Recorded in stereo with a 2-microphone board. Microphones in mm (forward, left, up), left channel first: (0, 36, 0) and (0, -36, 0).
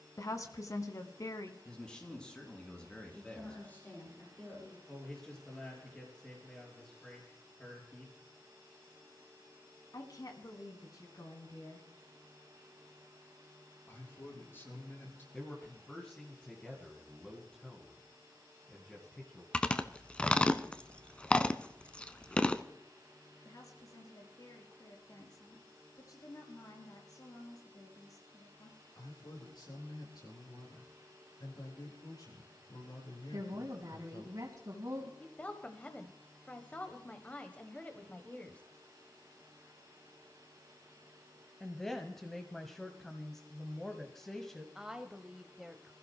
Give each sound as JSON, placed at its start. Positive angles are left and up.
{"t": 0.2, "sound": "a woman speaking", "side_deg": 50, "distance_m": 1.8}
{"t": 1.6, "sound": "a man speaking", "side_deg": 10, "distance_m": 3.0}
{"t": 3.0, "sound": "a woman speaking", "side_deg": 25, "distance_m": 7.0}
{"t": 4.9, "sound": "a man speaking", "side_deg": 15, "distance_m": 4.5}
{"t": 9.9, "sound": "a woman speaking", "side_deg": 55, "distance_m": 2.0}
{"t": 13.9, "sound": "a man speaking", "side_deg": 35, "distance_m": 5.5}
{"t": 15.3, "sound": "a man speaking", "side_deg": 15, "distance_m": 2.5}
{"t": 19.5, "sound": "chewing", "side_deg": 15, "distance_m": 0.7}
{"t": 23.4, "sound": "a woman speaking", "side_deg": 55, "distance_m": 4.5}
{"t": 28.9, "sound": "a man speaking", "side_deg": 70, "distance_m": 10.0}
{"t": 33.3, "sound": "a woman speaking", "side_deg": -50, "distance_m": 3.5}
{"t": 35.2, "sound": "a woman speaking", "side_deg": 20, "distance_m": 1.4}
{"t": 41.6, "sound": "a woman speaking", "side_deg": 5, "distance_m": 1.5}
{"t": 44.8, "sound": "a woman speaking", "side_deg": -5, "distance_m": 1.0}